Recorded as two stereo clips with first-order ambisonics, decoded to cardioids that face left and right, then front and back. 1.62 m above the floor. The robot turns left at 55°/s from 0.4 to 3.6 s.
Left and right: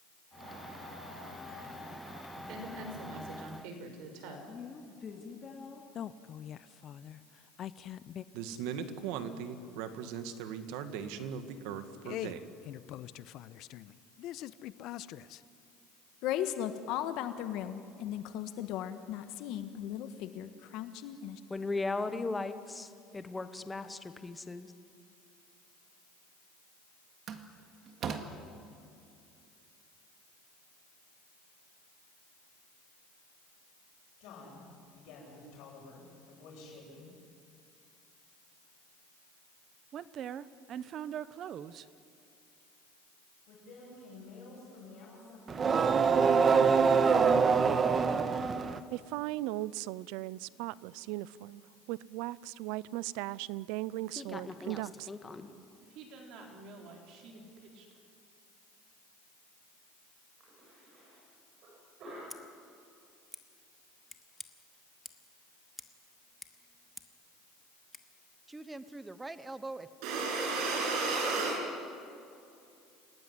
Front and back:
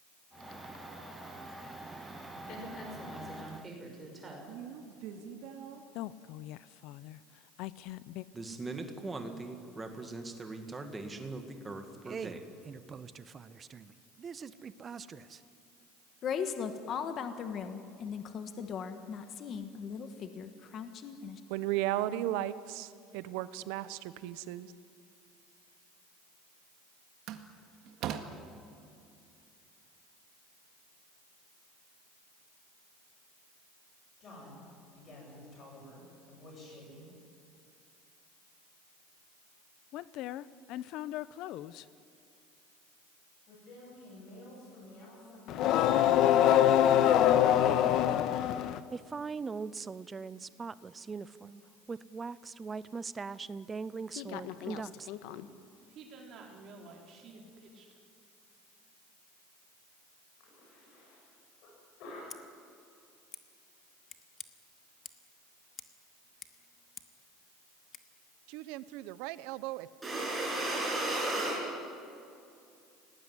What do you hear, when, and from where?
2.4 s a woman speaking: 35° right, 5.5 m; by 4.4 s 105° right, 5.5 m
4.5 s a woman speaking: 155° left, 2 m
6.0 s a woman speaking: 30° left, 0.6 m
8.3 s a man speaking: 105° right, 2 m
12.0 s a man speaking: 120° left, 0.7 m
16.2 s a woman speaking: 55° left, 1.4 m
21.5 s a woman speaking: 175° left, 1.0 m
27.3 s a door slam: 140° right, 1.7 m
34.2 s a man speaking: 60° left, 8.5 m
39.9 s a woman speaking: 35° right, 0.7 m
43.5 s a woman speaking: 50° left, 8.5 m
45.5 s singing: 30° right, 0.9 m
48.9 s a woman speaking: 105° right, 0.5 m
54.1 s a woman speaking: 10° left, 1.5 m
55.8 s a woman speaking: 130° right, 4.5 m
60.4 s a cough: 40° right, 9.5 m
62.3 s scissors: 10° left, 1.0 m
68.5 s a woman speaking: 170° right, 0.7 m
70.0 s breathing: 100° right, 7 m